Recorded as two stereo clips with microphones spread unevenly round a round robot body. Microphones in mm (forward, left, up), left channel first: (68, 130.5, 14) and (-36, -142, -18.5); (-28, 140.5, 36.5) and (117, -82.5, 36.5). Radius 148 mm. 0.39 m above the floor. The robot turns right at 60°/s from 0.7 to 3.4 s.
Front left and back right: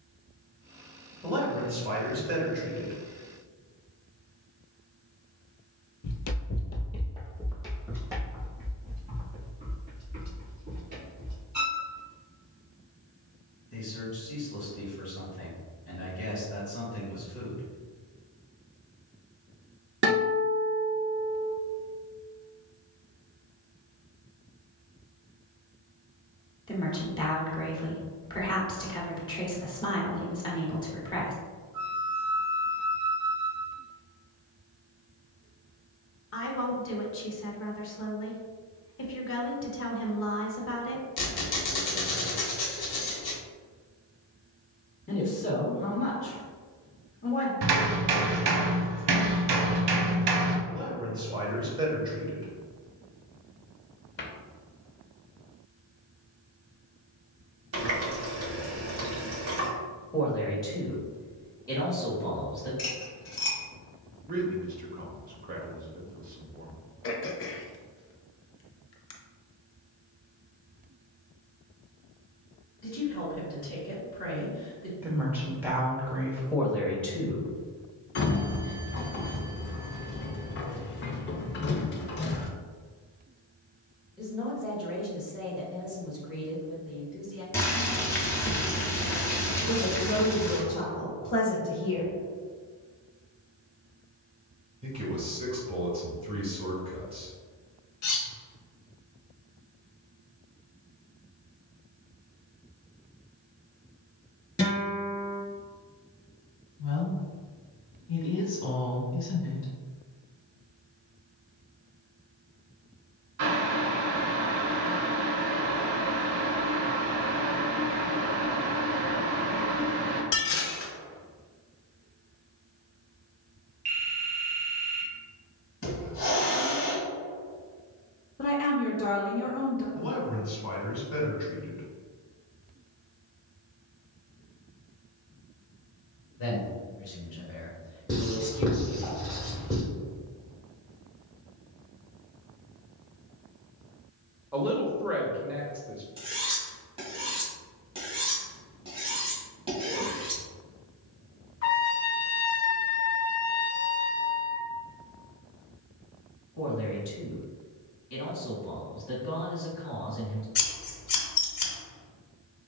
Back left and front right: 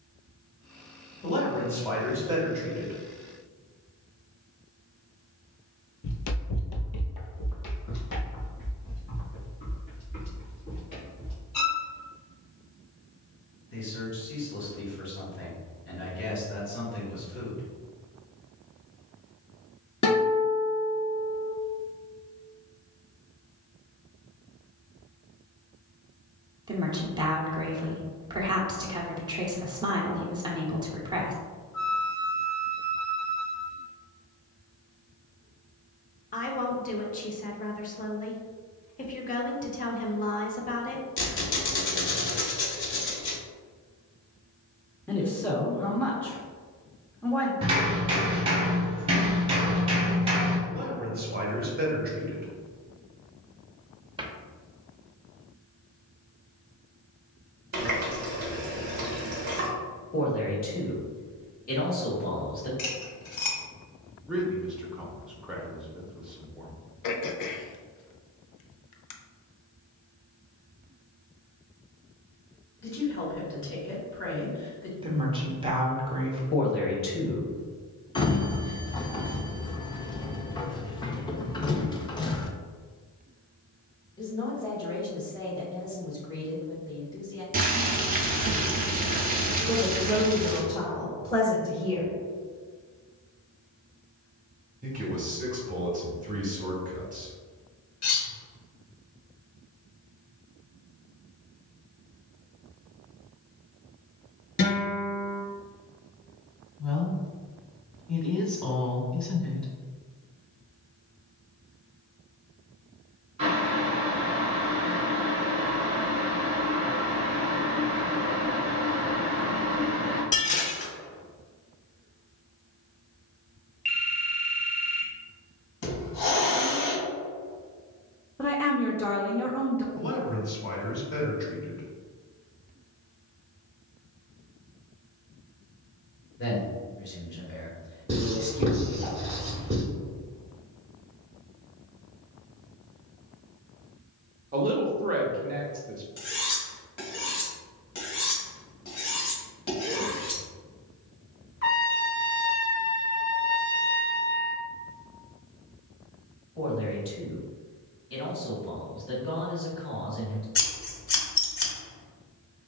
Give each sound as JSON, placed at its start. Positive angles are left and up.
{"t": 1.2, "sound": "a man speaking", "azimuth_deg": 170, "distance_m": 1.1}
{"t": 6.0, "sound": "running footsteps", "azimuth_deg": 90, "distance_m": 0.7}
{"t": 11.5, "sound": "a violin", "azimuth_deg": 160, "distance_m": 1.0}
{"t": 13.7, "sound": "a man speaking", "azimuth_deg": 130, "distance_m": 1.9}
{"t": 20.0, "sound": "a guitar", "azimuth_deg": -165, "distance_m": 1.4}
{"t": 26.7, "sound": "a woman speaking", "azimuth_deg": 0, "distance_m": 1.1}
{"t": 31.7, "sound": "a flute", "azimuth_deg": 115, "distance_m": 1.1}
{"t": 36.3, "sound": "a woman speaking", "azimuth_deg": 90, "distance_m": 0.9}
{"t": 41.2, "sound": "a squeak", "azimuth_deg": 85, "distance_m": 1.2}
{"t": 45.1, "sound": "a man speaking", "azimuth_deg": 50, "distance_m": 1.0}
{"t": 47.6, "sound": "hammering", "azimuth_deg": -130, "distance_m": 0.7}
{"t": 50.7, "sound": "a man speaking", "azimuth_deg": -55, "distance_m": 1.1}
{"t": 54.2, "sound": "a cupboard door", "azimuth_deg": 15, "distance_m": 0.6}
{"t": 57.7, "sound": "a running tap", "azimuth_deg": -105, "distance_m": 1.1}
{"t": 60.1, "sound": "a man speaking", "azimuth_deg": 150, "distance_m": 1.5}
{"t": 62.8, "sound": "cutlery clinking", "azimuth_deg": 125, "distance_m": 1.4}
{"t": 64.3, "sound": "a man speaking", "azimuth_deg": -140, "distance_m": 0.9}
{"t": 67.0, "sound": "throat clearing", "azimuth_deg": 120, "distance_m": 0.6}
{"t": 72.8, "sound": "a woman speaking", "azimuth_deg": 125, "distance_m": 1.9}
{"t": 75.0, "sound": "a woman speaking", "azimuth_deg": -65, "distance_m": 1.1}
{"t": 76.5, "sound": "a man speaking", "azimuth_deg": 160, "distance_m": 1.2}
{"t": 78.2, "sound": "a sliding door", "azimuth_deg": 70, "distance_m": 0.6}
{"t": 84.2, "sound": "a woman speaking", "azimuth_deg": 180, "distance_m": 1.4}
{"t": 87.5, "sound": "boiling", "azimuth_deg": -15, "distance_m": 0.8}
{"t": 89.6, "sound": "a woman speaking", "azimuth_deg": 60, "distance_m": 1.5}
{"t": 94.8, "sound": "a man speaking", "azimuth_deg": -75, "distance_m": 1.3}
{"t": 98.0, "sound": "cutlery clinking", "azimuth_deg": 100, "distance_m": 0.9}
{"t": 104.6, "sound": "a guitar", "azimuth_deg": 145, "distance_m": 1.6}
{"t": 106.8, "sound": "a woman speaking", "azimuth_deg": 35, "distance_m": 1.4}
{"t": 113.4, "sound": "boiling", "azimuth_deg": -125, "distance_m": 1.0}
{"t": 120.3, "sound": "dishes clattering", "azimuth_deg": 80, "distance_m": 0.6}
{"t": 123.8, "sound": "a phone ringing", "azimuth_deg": -150, "distance_m": 0.8}
{"t": 125.8, "sound": "a hiss", "azimuth_deg": 135, "distance_m": 1.4}
{"t": 128.4, "sound": "a woman speaking", "azimuth_deg": 55, "distance_m": 0.8}
{"t": 129.9, "sound": "a man speaking", "azimuth_deg": 100, "distance_m": 1.6}
{"t": 136.4, "sound": "a man speaking", "azimuth_deg": 95, "distance_m": 1.6}
{"t": 138.1, "sound": "writing", "azimuth_deg": -35, "distance_m": 1.4}
{"t": 144.5, "sound": "a woman speaking", "azimuth_deg": -40, "distance_m": 0.8}
{"t": 146.2, "sound": "cutlery clinking", "azimuth_deg": 180, "distance_m": 1.7}
{"t": 151.6, "sound": "a trumpet", "azimuth_deg": 100, "distance_m": 1.3}
{"t": 156.6, "sound": "a man speaking", "azimuth_deg": 55, "distance_m": 1.4}
{"t": 160.6, "sound": "scissors", "azimuth_deg": 95, "distance_m": 1.3}